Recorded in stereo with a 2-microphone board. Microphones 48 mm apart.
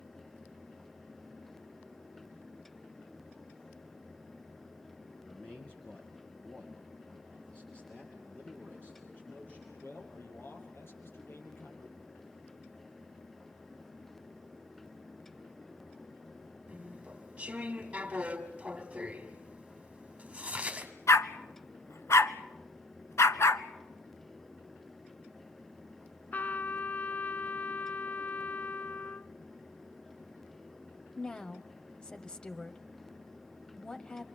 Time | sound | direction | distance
5.2 | a man speaking | 25° left (ahead or behind) | 2.5 m
9.8 | a man speaking | 55° left (ahead or behind) | 7 m
16.7 | chewing | 25° right (ahead or behind) | 2 m
21.1 | a dog barking | 80° left | 0.8 m
26.3 | a trumpet | 40° left (ahead or behind) | 0.6 m
31.2 | a woman speaking | 20° left (ahead or behind) | 0.9 m